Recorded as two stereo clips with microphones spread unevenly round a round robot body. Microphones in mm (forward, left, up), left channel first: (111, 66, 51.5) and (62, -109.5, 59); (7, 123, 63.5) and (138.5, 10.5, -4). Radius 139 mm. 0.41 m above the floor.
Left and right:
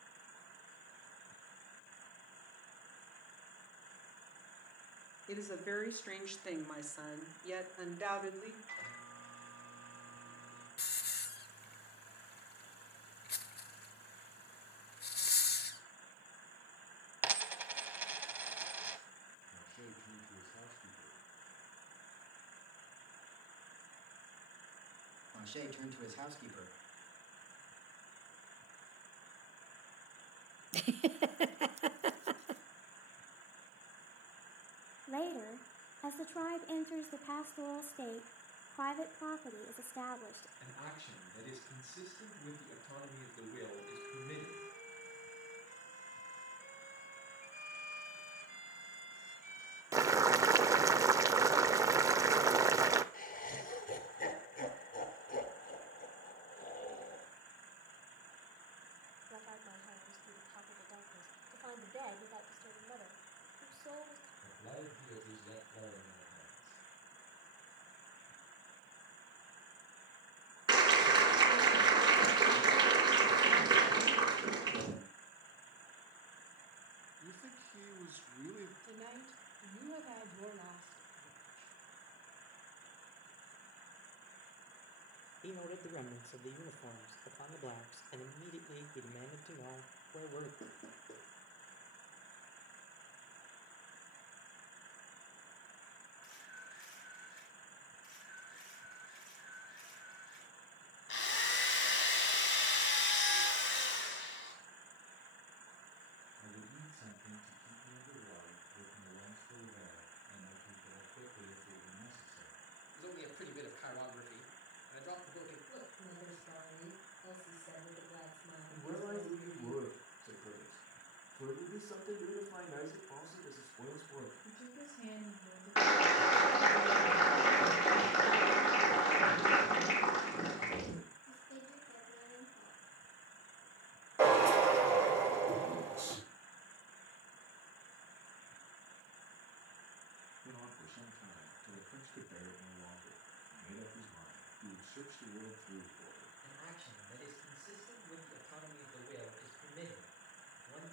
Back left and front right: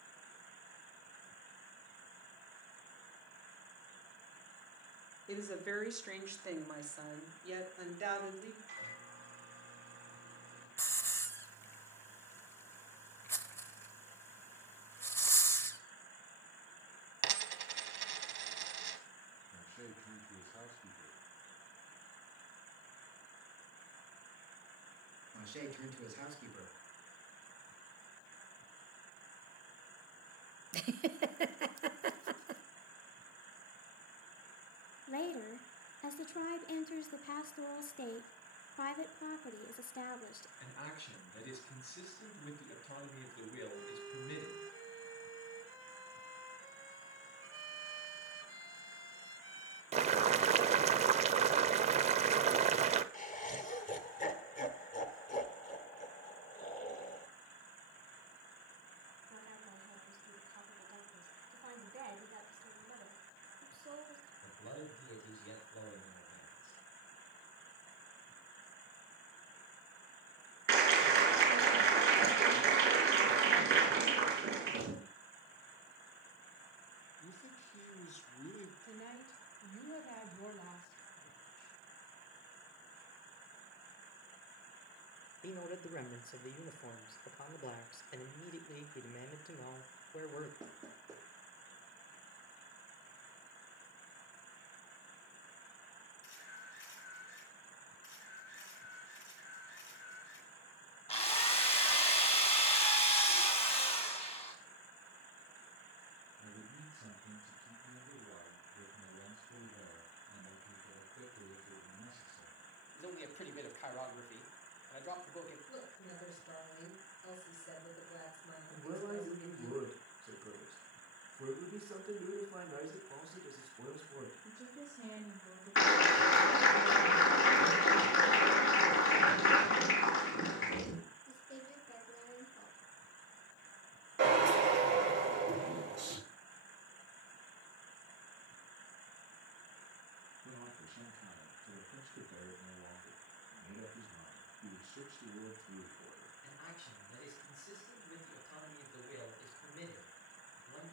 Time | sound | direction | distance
5.3 | a woman speaking | 40° left | 1.3 m
8.7 | a microwave | 25° right | 7.5 m
10.8 | a hiss | 50° left | 1.0 m
17.2 | a dropped coin | 25° right | 0.8 m
19.5 | a man speaking | 50° left | 2 m
25.3 | a man speaking | 50° right | 3.5 m
30.7 | a giggle | 45° right | 0.5 m
35.1 | a woman speaking | 135° left | 0.8 m
40.6 | a man speaking | 105° left | 4 m
43.7 | a violin | 25° left | 2.5 m
49.9 | boiling | 30° right | 0.7 m
53.1 | laughter | 85° left | 1.5 m
59.3 | a woman speaking | 40° right | 2.5 m
64.4 | a man speaking | 130° left | 6 m
70.7 | a clap | 40° right | 4.5 m
77.2 | a man speaking | 170° right | 1.1 m
78.8 | a woman speaking | 165° right | 1.7 m
85.4 | a man speaking | 100° left | 1.1 m
90.6 | knocking | 30° left | 4.5 m
96.2 | a camera shutter | 125° left | 4.5 m
101.1 | a drill | 80° left | 2.5 m
106.4 | a man speaking | 55° right | 5 m
112.9 | a man speaking | 80° left | 2.5 m
115.7 | a woman speaking | 130° left | 5.5 m
118.7 | a man speaking | straight ahead | 3 m
124.4 | a woman speaking | 30° left | 4 m
125.8 | a clap | 140° left | 3.5 m
131.3 | a woman speaking | 85° left | 4.5 m
134.2 | a drill | 30° right | 8.5 m
140.4 | a man speaking | 30° right | 9 m
146.4 | a man speaking | 140° left | 3.5 m